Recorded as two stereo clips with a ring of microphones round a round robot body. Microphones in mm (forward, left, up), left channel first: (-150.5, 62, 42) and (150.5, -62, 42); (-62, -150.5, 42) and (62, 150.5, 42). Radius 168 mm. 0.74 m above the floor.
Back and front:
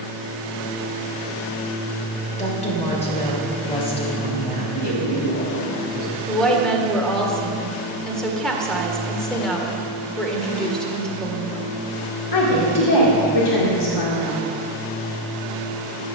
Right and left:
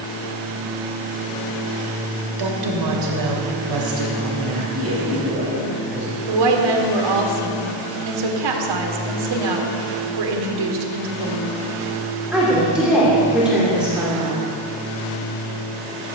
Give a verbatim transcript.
Doctor Martinelli must have been happy at being awakened. The white men were all asleep, and so Capsize and Sing Out were introduced into the room. I did today, returned Miss Carlyle.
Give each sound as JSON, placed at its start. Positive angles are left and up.
{"t": 2.4, "sound": "a woman speaking", "azimuth_deg": 85, "distance_m": 2.5}
{"t": 4.8, "sound": "a man speaking", "azimuth_deg": 135, "distance_m": 3.5}
{"t": 6.3, "sound": "a woman speaking", "azimuth_deg": 70, "distance_m": 1.8}
{"t": 12.3, "sound": "a woman speaking", "azimuth_deg": 155, "distance_m": 2.5}